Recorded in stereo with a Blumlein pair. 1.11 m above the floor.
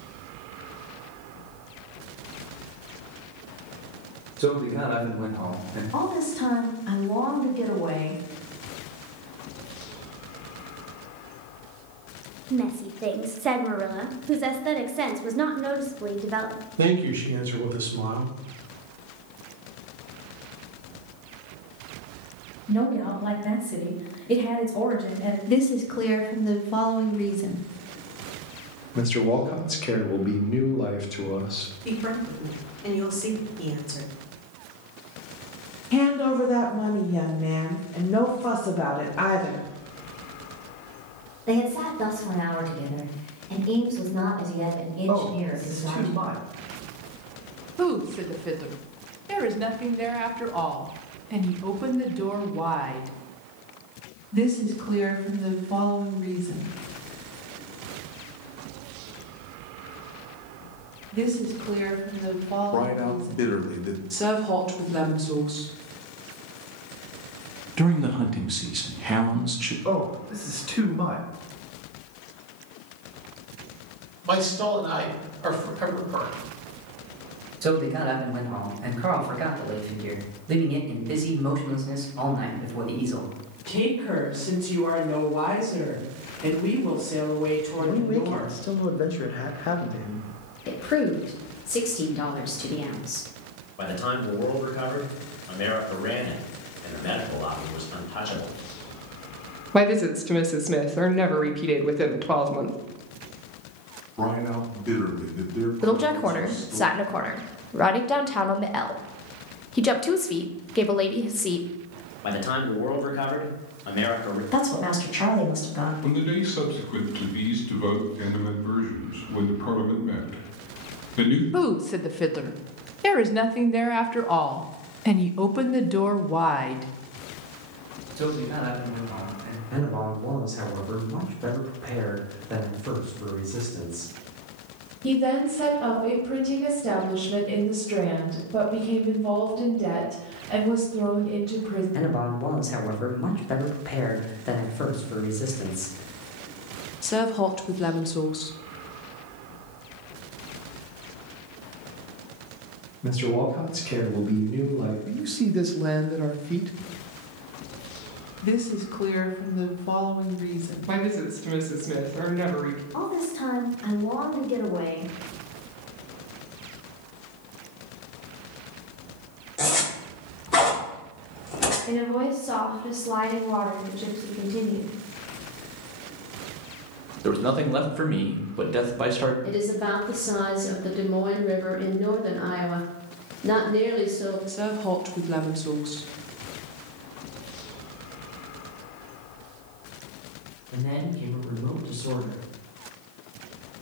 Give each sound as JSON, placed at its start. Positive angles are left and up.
{"t": 4.4, "sound": "a man speaking", "azimuth_deg": -30, "distance_m": 1.0}
{"t": 5.9, "sound": "a woman speaking", "azimuth_deg": 35, "distance_m": 1.4}
{"t": 12.5, "sound": "a woman speaking", "azimuth_deg": -15, "distance_m": 0.7}
{"t": 16.8, "sound": "a man speaking", "azimuth_deg": -65, "distance_m": 0.7}
{"t": 22.7, "sound": "a woman speaking", "azimuth_deg": 30, "distance_m": 1.6}
{"t": 25.5, "sound": "a woman speaking", "azimuth_deg": 35, "distance_m": 0.8}
{"t": 28.9, "sound": "a man speaking", "azimuth_deg": 25, "distance_m": 0.9}
{"t": 31.9, "sound": "a woman speaking", "azimuth_deg": 0, "distance_m": 1.9}
{"t": 35.9, "sound": "a woman speaking", "azimuth_deg": 25, "distance_m": 0.7}
{"t": 41.5, "sound": "a woman speaking", "azimuth_deg": -20, "distance_m": 1.6}
{"t": 45.1, "sound": "a man speaking", "azimuth_deg": -40, "distance_m": 1.0}
{"t": 47.8, "sound": "a woman speaking", "azimuth_deg": -20, "distance_m": 0.8}
{"t": 54.3, "sound": "a woman speaking", "azimuth_deg": 25, "distance_m": 1.7}
{"t": 61.1, "sound": "a woman speaking", "azimuth_deg": -30, "distance_m": 1.6}
{"t": 62.7, "sound": "a man speaking", "azimuth_deg": 55, "distance_m": 0.6}
{"t": 64.1, "sound": "a woman speaking", "azimuth_deg": -15, "distance_m": 1.4}
{"t": 67.8, "sound": "a man speaking", "azimuth_deg": -15, "distance_m": 0.6}
{"t": 69.8, "sound": "a man speaking", "azimuth_deg": 20, "distance_m": 2.0}
{"t": 74.2, "sound": "a man speaking", "azimuth_deg": -15, "distance_m": 2.0}
{"t": 77.6, "sound": "a man speaking", "azimuth_deg": -25, "distance_m": 1.7}
{"t": 83.7, "sound": "a woman speaking", "azimuth_deg": 5, "distance_m": 2.0}
{"t": 87.8, "sound": "a man speaking", "azimuth_deg": 45, "distance_m": 0.6}
{"t": 90.7, "sound": "a woman speaking", "azimuth_deg": 30, "distance_m": 0.8}
{"t": 93.8, "sound": "a man speaking", "azimuth_deg": 35, "distance_m": 1.2}
{"t": 99.7, "sound": "a woman speaking", "azimuth_deg": 0, "distance_m": 0.6}
{"t": 104.2, "sound": "a man speaking", "azimuth_deg": 15, "distance_m": 2.0}
{"t": 105.8, "sound": "a woman speaking", "azimuth_deg": 15, "distance_m": 0.6}
{"t": 112.2, "sound": "a man speaking", "azimuth_deg": 50, "distance_m": 0.9}
{"t": 114.5, "sound": "a woman speaking", "azimuth_deg": 35, "distance_m": 1.5}
{"t": 116.0, "sound": "a man speaking", "azimuth_deg": 40, "distance_m": 1.3}
{"t": 121.5, "sound": "a woman speaking", "azimuth_deg": 10, "distance_m": 0.5}
{"t": 128.2, "sound": "a man speaking", "azimuth_deg": -35, "distance_m": 1.5}
{"t": 129.7, "sound": "a man speaking", "azimuth_deg": -10, "distance_m": 1.5}
{"t": 135.0, "sound": "a woman speaking", "azimuth_deg": -25, "distance_m": 1.7}
{"t": 141.9, "sound": "a man speaking", "azimuth_deg": 30, "distance_m": 1.0}
{"t": 147.0, "sound": "a woman speaking", "azimuth_deg": 25, "distance_m": 0.5}
{"t": 153.0, "sound": "a man speaking", "azimuth_deg": 20, "distance_m": 1.8}
{"t": 155.1, "sound": "a man speaking", "azimuth_deg": -15, "distance_m": 0.6}
{"t": 158.4, "sound": "a woman speaking", "azimuth_deg": 55, "distance_m": 0.6}
{"t": 160.9, "sound": "a woman speaking", "azimuth_deg": -40, "distance_m": 1.3}
{"t": 162.9, "sound": "a woman speaking", "azimuth_deg": 50, "distance_m": 1.0}
{"t": 169.6, "sound": "a zipper", "azimuth_deg": 15, "distance_m": 1.3}
{"t": 171.9, "sound": "a woman speaking", "azimuth_deg": 15, "distance_m": 1.1}
{"t": 177.2, "sound": "a man speaking", "azimuth_deg": -25, "distance_m": 1.0}
{"t": 179.4, "sound": "a woman speaking", "azimuth_deg": 0, "distance_m": 1.0}
{"t": 184.5, "sound": "a woman speaking", "azimuth_deg": -5, "distance_m": 0.8}
{"t": 190.7, "sound": "a man speaking", "azimuth_deg": 50, "distance_m": 1.0}